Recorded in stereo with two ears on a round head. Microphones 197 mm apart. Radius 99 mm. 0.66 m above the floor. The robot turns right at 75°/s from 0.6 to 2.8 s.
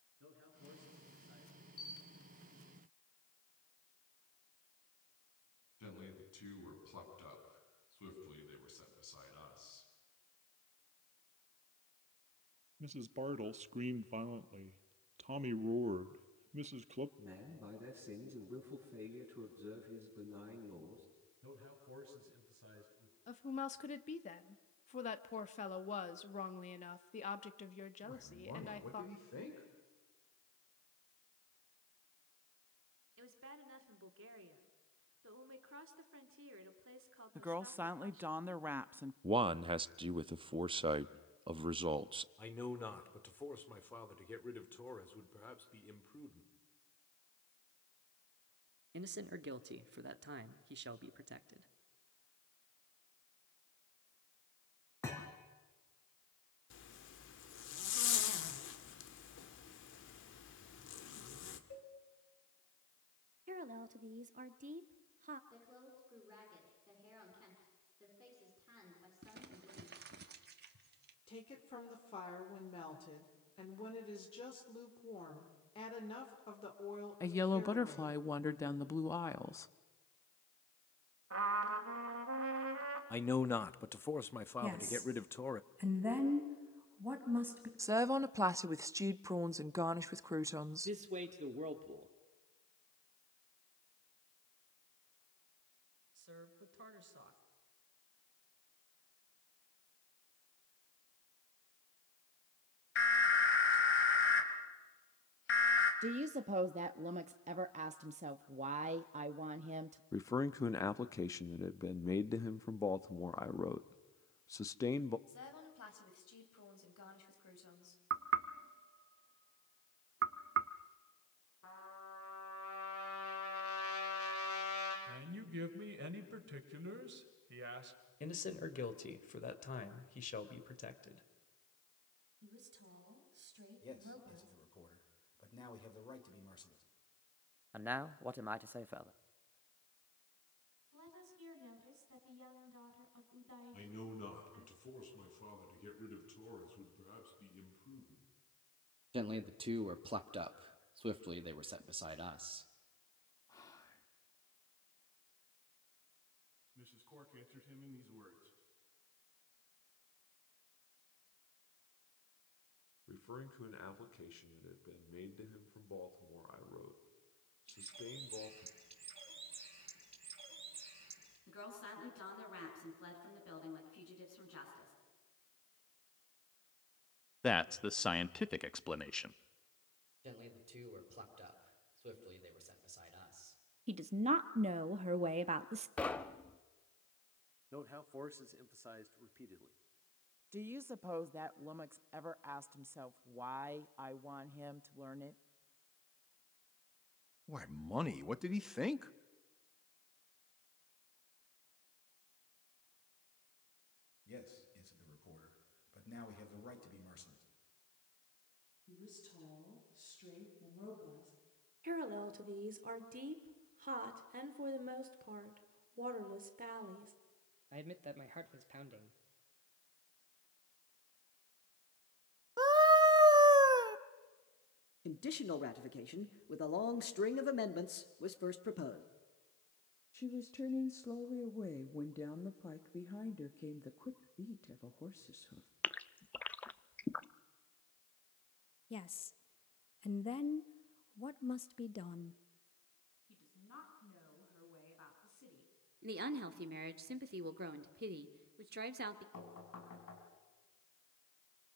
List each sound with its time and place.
0.2 s a man speaking: 115° right, 8 m; by 1.7 s 35° right, 8 m
1.8 s a camera shutter: 75° left (ahead or behind), 3.5 m; by 2.0 s 60° left (ahead or behind), 3.5 m
5.8 s a man speaking: 80° left, 7 m
12.8 s a man speaking: 30° right (ahead or behind), 0.8 m
17.2 s a man speaking: 10° right (ahead or behind), 5 m
21.4 s a man speaking: 60° right (ahead or behind), 3.5 m
23.3 s a woman speaking: 35° left (ahead or behind), 1.3 m
28.0 s a man speaking: 70° left (ahead or behind), 3 m
33.2 s a woman speaking: 60° right (ahead or behind), 2 m
37.4 s a woman speaking: 10° right (ahead or behind), 0.5 m
39.2 s a man speaking: 25° right (ahead or behind), 0.5 m
42.4 s a man speaking: 10° left (ahead or behind), 2 m
48.9 s a man speaking: 50° right (ahead or behind), 1.2 m
55.0 s a thud: 15° left (ahead or behind), 4 m
56.7 s a zipper: 60° left (ahead or behind), 1.9 m
61.7 s a cowbell: 50° left (ahead or behind), 4.5 m
63.5 s a woman speaking: 35° right (ahead or behind), 1.1 m
65.5 s a woman speaking: centre (ahead or behind), 6.5 m
69.2 s crumpling: 45° right (ahead or behind), 1.4 m
71.3 s a woman speaking: 25° left (ahead or behind), 2.5 m
77.2 s a woman speaking: 15° left (ahead or behind), 0.8 m
81.3 s a trumpet: 70° right (ahead or behind), 2 m
83.1 s a man speaking: 10° left (ahead or behind), 0.6 m
84.6 s a woman speaking: 10° right (ahead or behind), 4 m
87.8 s a woman speaking: 15° right (ahead or behind), 0.6 m
90.8 s a man speaking: 35° right (ahead or behind), 1.3 m
96.2 s a woman speaking: 55° right (ahead or behind), 2.5 m
103.0 s an alarm: 55° left (ahead or behind), 3.5 m
106.0 s a woman speaking: 30° right (ahead or behind), 0.6 m
110.1 s a man speaking: 15° left (ahead or behind), 0.7 m
115.3 s a woman speaking: 75° left (ahead or behind), 4.5 m
118.1 s knocking: 55° right (ahead or behind), 0.9 m
121.6 s a trumpet: 70° left (ahead or behind), 8 m
125.1 s a man speaking: 50° right (ahead or behind), 2.5 m
128.2 s a man speaking: 35° left (ahead or behind), 2 m
132.4 s a woman speaking: 50° right (ahead or behind), 4.5 m
133.8 s a man speaking: 20° left (ahead or behind), 3 m
137.7 s a man speaking: 10° right (ahead or behind), 0.6 m
140.9 s a woman speaking: 65° right (ahead or behind), 3.5 m
143.7 s a man speaking: 35° left (ahead or behind), 7.5 m
149.1 s a man speaking: 25° right (ahead or behind), 1.0 m
153.5 s whispering: 15° left (ahead or behind), 1.9 m
156.8 s a man speaking: 10° right (ahead or behind), 4.5 m
163.1 s a man speaking: 70° left (ahead or behind), 3 m
167.7 s a bird: 30° right (ahead or behind), 5.5 m
171.5 s a woman speaking: 60° left (ahead or behind), 8.5 m
177.4 s a man speaking: 5° left (ahead or behind), 0.5 m
180.2 s a man speaking: 30° right (ahead or behind), 3 m
183.9 s a woman speaking: 30° right (ahead or behind), 0.6 m
186.0 s knocking: 5° left (ahead or behind), 0.9 m
187.7 s a man speaking: 10° right (ahead or behind), 1.0 m
190.5 s a woman speaking: 10° right (ahead or behind), 0.5 m
197.5 s a man speaking: centre (ahead or behind), 0.6 m
204.3 s a man speaking: 50° left (ahead or behind), 3.5 m
208.9 s a woman speaking: 35° left (ahead or behind), 9.5 m
211.8 s a woman speaking: 40° right (ahead or behind), 2 m
217.7 s a man speaking: 30° right (ahead or behind), 0.9 m
222.6 s a scream: 20° right (ahead or behind), 0.7 m
225.1 s a man speaking: 50° left (ahead or behind), 1.1 m
230.1 s a woman speaking: 15° left (ahead or behind), 1.1 m
235.8 s a gasp: 5° left (ahead or behind), 0.5 m
238.9 s a woman speaking: 25° left (ahead or behind), 0.7 m
243.3 s a woman speaking: 65° left (ahead or behind), 6 m
246.0 s a woman speaking: 45° right (ahead or behind), 1.4 m
249.3 s knocking: 80° left, 5.5 m